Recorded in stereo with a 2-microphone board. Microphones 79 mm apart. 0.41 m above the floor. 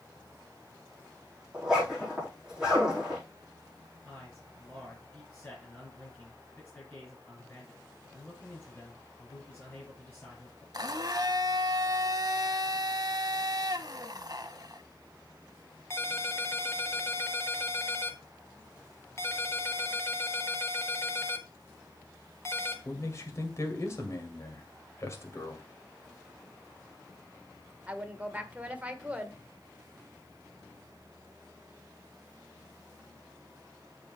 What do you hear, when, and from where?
1.5 s a zipper: 10° right (ahead or behind), 5.5 m
4.0 s a man speaking: 20° left (ahead or behind), 4.5 m
10.7 s a blender: 55° right (ahead or behind), 0.6 m
15.9 s a ringtone: 35° left (ahead or behind), 1.0 m
22.9 s a man speaking: 35° left (ahead or behind), 1.9 m
27.9 s a woman speaking: 20° right (ahead or behind), 1.1 m